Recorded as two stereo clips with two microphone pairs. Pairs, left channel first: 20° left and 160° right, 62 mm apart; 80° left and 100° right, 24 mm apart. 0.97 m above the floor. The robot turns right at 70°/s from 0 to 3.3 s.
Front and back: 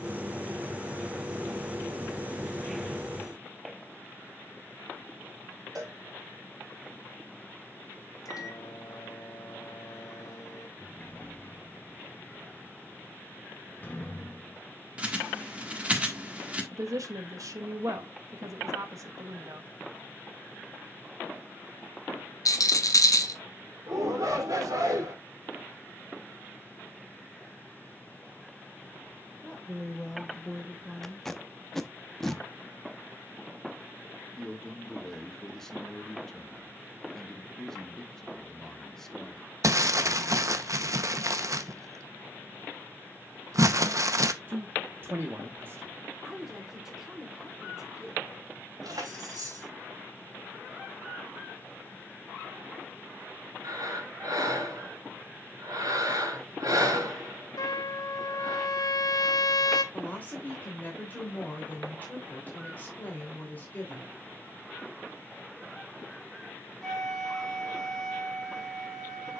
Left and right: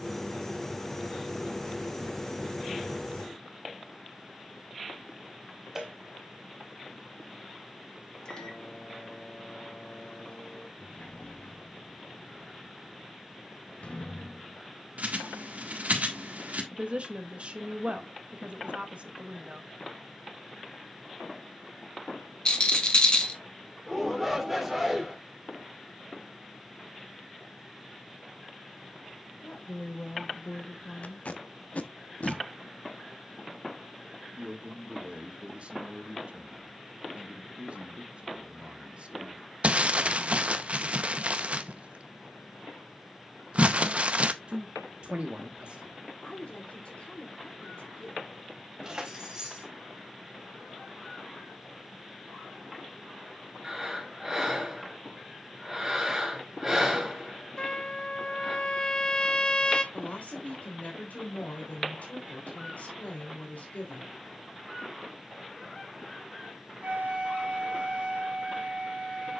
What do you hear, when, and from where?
5.8 s a cowbell: 170° right, 4 m
8.2 s a microwave: 25° left, 1.4 m
10.8 s a sliding door: 70° left, 1.7 m
15.0 s a bird: 90° right, 1.5 m
16.7 s a woman speaking: 135° right, 1.1 m
22.4 s a rattle: 30° left, 1.2 m
23.9 s a shout: 175° left, 2.5 m
29.4 s a woman speaking: 95° left, 0.9 m
31.0 s tape being pulled: 105° left, 0.8 m
34.4 s a man speaking: 65° right, 1.3 m
39.6 s crumpling: 130° right, 0.7 m
44.5 s a man speaking: 115° right, 1.1 m
46.2 s a woman speaking: 115° left, 3 m
48.8 s keys jangling: 165° right, 3.5 m
53.6 s breathing: 175° right, 4 m
57.6 s a trumpet: 20° left, 0.9 m
59.9 s a woman speaking: 80° left, 3 m
66.8 s a flute: 70° right, 3 m